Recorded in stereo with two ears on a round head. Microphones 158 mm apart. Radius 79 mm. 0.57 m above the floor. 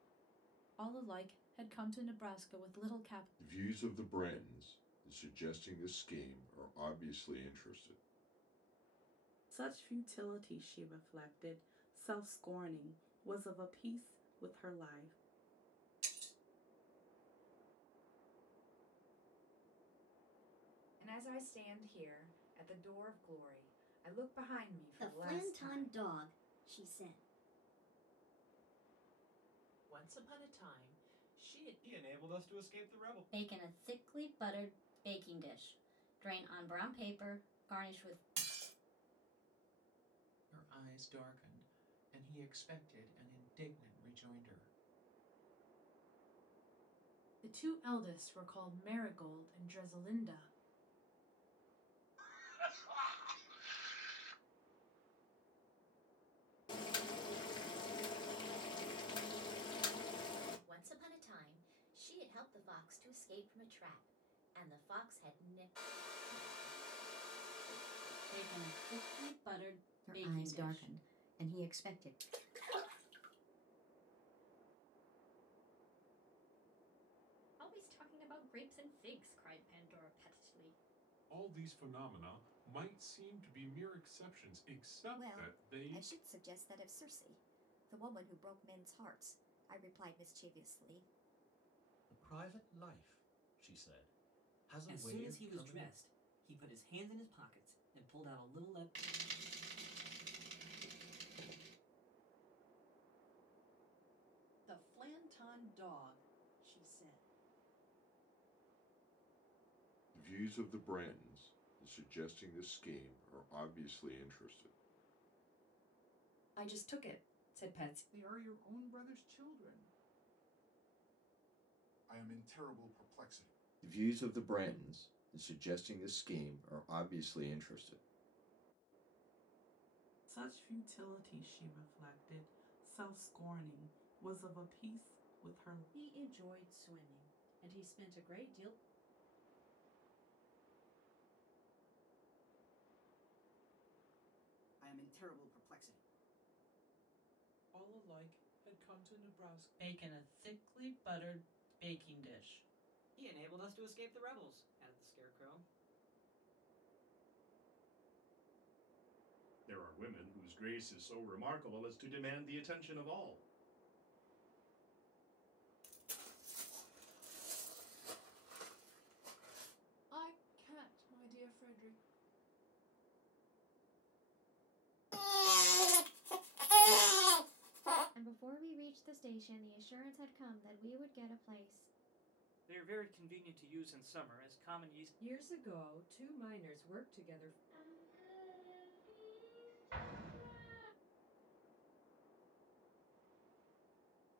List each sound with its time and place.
0.8 s a woman speaking: centre (ahead or behind), 0.7 m
3.4 s a man speaking: 25° left (ahead or behind), 0.7 m
9.5 s a woman speaking: 5° right (ahead or behind), 0.6 m
16.0 s breaking glass: 40° right (ahead or behind), 1.3 m
21.0 s a woman speaking: 65° right (ahead or behind), 2.5 m
25.0 s a woman speaking: 45° right (ahead or behind), 1.7 m
29.9 s a woman speaking: 15° right (ahead or behind), 1.5 m
31.8 s a man speaking: 50° right (ahead or behind), 2 m
33.3 s a woman speaking: 20° right (ahead or behind), 1.3 m
38.4 s dishes clattering: 40° right (ahead or behind), 0.7 m
40.5 s a woman speaking: 75° right (ahead or behind), 2.5 m
47.4 s a woman speaking: 10° right (ahead or behind), 1.3 m
52.2 s a cough: 65° right (ahead or behind), 2.5 m
56.7 s boiling: 25° left (ahead or behind), 0.5 m
60.7 s a woman speaking: 60° right (ahead or behind), 2 m
65.8 s a hair dryer: 5° left (ahead or behind), 0.8 m
68.3 s a woman speaking: 20° right (ahead or behind), 1.4 m
70.1 s a woman speaking: 20° right (ahead or behind), 0.6 m
72.2 s a splash: 45° right (ahead or behind), 1.3 m
77.6 s a woman speaking: 5° right (ahead or behind), 1.2 m
81.3 s a man speaking: 60° right (ahead or behind), 1.7 m
85.2 s a woman speaking: 20° right (ahead or behind), 0.6 m
92.1 s a man speaking: centre (ahead or behind), 1.6 m
94.9 s a man speaking: 35° right (ahead or behind), 1.8 m
99.0 s frying: 45° right (ahead or behind), 2 m
104.7 s a woman speaking: 45° right (ahead or behind), 1.5 m
110.1 s a man speaking: 10° left (ahead or behind), 0.6 m
116.6 s a woman speaking: 40° left (ahead or behind), 0.9 m
118.1 s a woman speaking: 65° right (ahead or behind), 1.4 m
122.1 s a man speaking: 70° right (ahead or behind), 2 m
123.8 s a man speaking: 20° right (ahead or behind), 0.6 m
130.3 s a woman speaking: 5° right (ahead or behind), 1.6 m
135.9 s a woman speaking: 45° right (ahead or behind), 1.0 m
144.8 s a man speaking: 10° left (ahead or behind), 1.1 m
147.7 s a woman speaking: 35° right (ahead or behind), 1.3 m
149.8 s a woman speaking: 65° right (ahead or behind), 2.5 m
153.2 s a man speaking: 40° right (ahead or behind), 1.4 m
159.7 s a man speaking: 60° right (ahead or behind), 1.1 m
165.8 s footsteps: centre (ahead or behind), 0.9 m; by 169.8 s 75° right (ahead or behind), 2 m
170.1 s a woman speaking: 25° right (ahead or behind), 1.0 m
175.1 s a baby crying: 10° left (ahead or behind), 0.7 m
178.2 s a woman speaking: 20° right (ahead or behind), 0.6 m
182.7 s a man speaking: 50° right (ahead or behind), 1.0 m
185.2 s a woman speaking: 40° right (ahead or behind), 1.7 m
187.7 s singing: 35° right (ahead or behind), 1.7 m
189.9 s an explosion: 55° right (ahead or behind), 1.8 m